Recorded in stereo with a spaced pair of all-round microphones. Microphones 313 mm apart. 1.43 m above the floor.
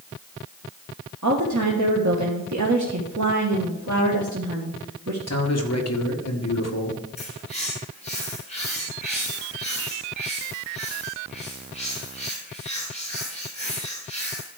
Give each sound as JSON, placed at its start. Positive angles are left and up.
{"t": 1.2, "sound": "a woman speaking", "side_deg": -65, "distance_m": 1.5}
{"t": 5.3, "sound": "a man speaking", "side_deg": 55, "distance_m": 1.6}
{"t": 7.2, "sound": "a bird", "side_deg": 20, "distance_m": 4.5}